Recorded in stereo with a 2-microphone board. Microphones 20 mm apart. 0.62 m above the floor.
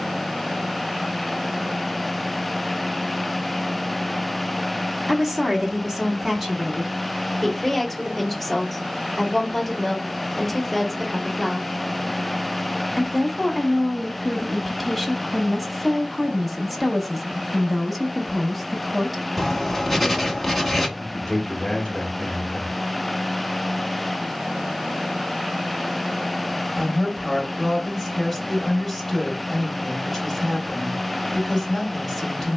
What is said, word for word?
I was sorry that he was so infatuated. Beat three eggs with a pinch of salt, add one pint of milk, and two-thirds of a cup of flour. And therefore I now through the imputation of unnecessary hardness and stoicism in those who compose the court. Take advantage of that thing. On her part, Robin scarcely understood anything which was happening, because nothing seemed to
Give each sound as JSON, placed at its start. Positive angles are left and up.
{"t": 5.1, "sound": "a woman speaking", "side_deg": -5, "distance_m": 1.4}
{"t": 7.4, "sound": "a woman speaking", "side_deg": 10, "distance_m": 2.0}
{"t": 13.0, "sound": "a woman speaking", "side_deg": 5, "distance_m": 0.8}
{"t": 19.4, "sound": "writing", "side_deg": 10, "distance_m": 1.0}
{"t": 21.0, "sound": "a man speaking", "side_deg": 25, "distance_m": 1.3}
{"t": 26.8, "sound": "a woman speaking", "side_deg": 5, "distance_m": 3.0}